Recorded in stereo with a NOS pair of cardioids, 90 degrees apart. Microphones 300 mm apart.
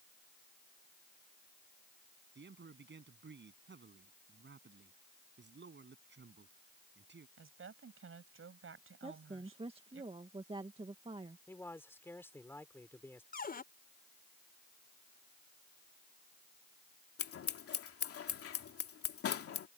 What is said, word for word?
The Emperor began to breathe heavily and rapidly. His lower lip trembled, and tears... As Beth and Kenneth drove back to Elmhurst... Just then, fresh fuel was added to the fire. He was scarcely likely to be as...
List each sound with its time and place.
2.4 s a man speaking: 35° right
7.4 s a woman speaking: 45° right
9.0 s a woman speaking: 20° right
11.5 s a man speaking: 10° left
13.3 s a cupboard door: 30° left
17.2 s scissors: 50° left